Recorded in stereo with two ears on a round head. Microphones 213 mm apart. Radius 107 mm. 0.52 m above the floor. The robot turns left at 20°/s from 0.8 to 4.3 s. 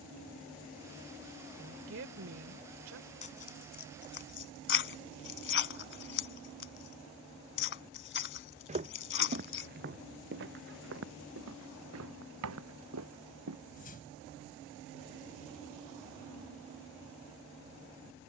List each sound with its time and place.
1.6 s a woman speaking: 65° right; by 3.1 s 95° right
3.2 s tearing paper: 30° left (ahead or behind); by 9.7 s 55° left (ahead or behind)
8.7 s footsteps: 30° right (ahead or behind); by 13.6 s 70° right (ahead or behind)
13.7 s a whoosh: 40° left (ahead or behind)